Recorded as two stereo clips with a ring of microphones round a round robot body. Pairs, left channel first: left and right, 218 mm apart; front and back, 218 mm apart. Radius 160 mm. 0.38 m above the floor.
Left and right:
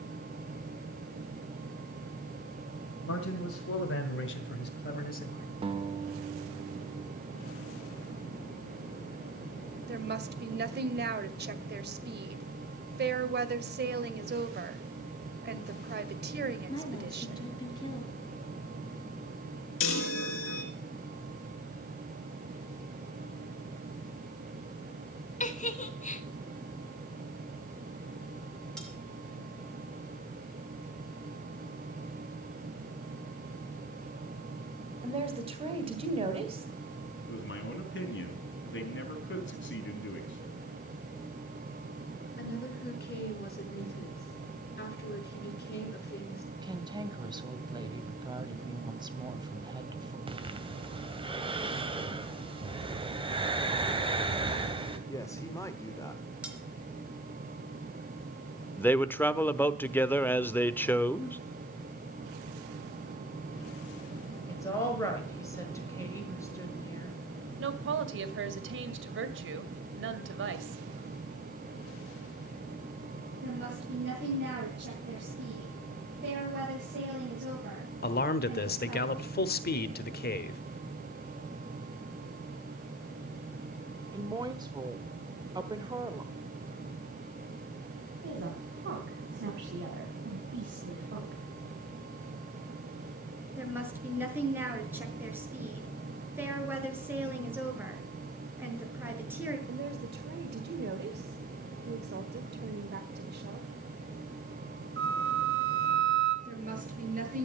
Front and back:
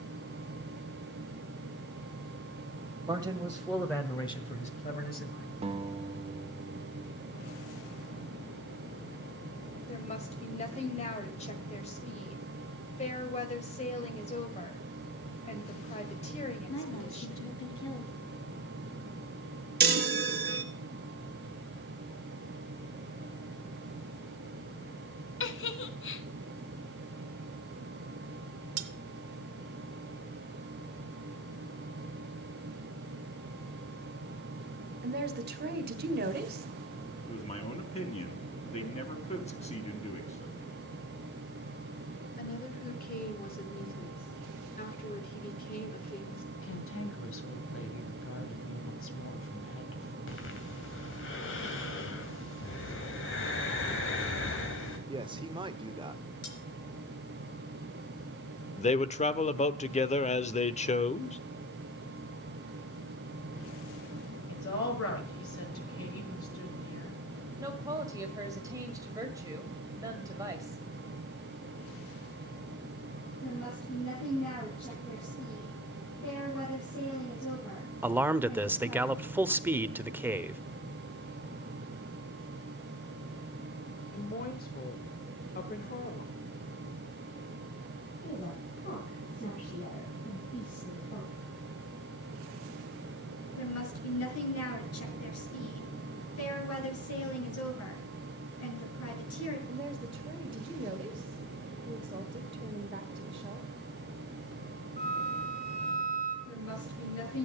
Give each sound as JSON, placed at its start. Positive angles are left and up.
{"t": 3.1, "sound": "a man speaking", "azimuth_deg": 115, "distance_m": 2.0}
{"t": 5.6, "sound": "a guitar", "azimuth_deg": -135, "distance_m": 0.5}
{"t": 9.9, "sound": "a woman speaking", "azimuth_deg": -60, "distance_m": 1.9}
{"t": 16.7, "sound": "a woman speaking", "azimuth_deg": 20, "distance_m": 6.5}
{"t": 19.8, "sound": "a chime", "azimuth_deg": 135, "distance_m": 2.5}
{"t": 25.4, "sound": "a giggle", "azimuth_deg": 30, "distance_m": 1.1}
{"t": 28.8, "sound": "cutlery clinking", "azimuth_deg": 175, "distance_m": 1.4}
{"t": 35.0, "sound": "a woman speaking", "azimuth_deg": -150, "distance_m": 2.0}
{"t": 37.3, "sound": "a man speaking", "azimuth_deg": 60, "distance_m": 4.0}
{"t": 42.4, "sound": "a woman speaking", "azimuth_deg": 50, "distance_m": 5.5}
{"t": 46.5, "sound": "a woman speaking", "azimuth_deg": -20, "distance_m": 2.5}
{"t": 50.3, "sound": "breathing", "azimuth_deg": -25, "distance_m": 2.5}
{"t": 55.1, "sound": "a man speaking", "azimuth_deg": 145, "distance_m": 1.0}
{"t": 56.4, "sound": "cutlery clinking", "azimuth_deg": -5, "distance_m": 4.0}
{"t": 58.8, "sound": "a man speaking", "azimuth_deg": 15, "distance_m": 1.0}
{"t": 64.5, "sound": "a woman speaking", "azimuth_deg": 15, "distance_m": 7.0}
{"t": 67.6, "sound": "a woman speaking", "azimuth_deg": -105, "distance_m": 2.0}
{"t": 73.4, "sound": "a woman speaking", "azimuth_deg": -55, "distance_m": 7.0}
{"t": 78.0, "sound": "a man speaking", "azimuth_deg": 100, "distance_m": 1.2}
{"t": 84.1, "sound": "a woman speaking", "azimuth_deg": -25, "distance_m": 1.1}
{"t": 88.2, "sound": "a woman speaking", "azimuth_deg": -60, "distance_m": 4.0}
{"t": 93.6, "sound": "a woman speaking", "azimuth_deg": -10, "distance_m": 6.0}
{"t": 99.7, "sound": "a woman speaking", "azimuth_deg": -115, "distance_m": 1.6}
{"t": 105.0, "sound": "a flute", "azimuth_deg": -60, "distance_m": 3.0}
{"t": 106.5, "sound": "a woman speaking", "azimuth_deg": -40, "distance_m": 7.0}